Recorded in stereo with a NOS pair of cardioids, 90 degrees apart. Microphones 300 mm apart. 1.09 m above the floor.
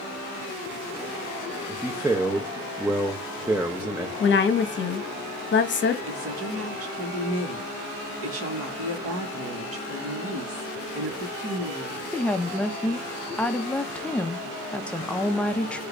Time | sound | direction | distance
1.7 | a man speaking | 5° right | 0.6 m
4.2 | a woman speaking | 40° left | 0.9 m
6.1 | a woman speaking | 50° right | 1.4 m
12.0 | a woman speaking | 5° left | 0.5 m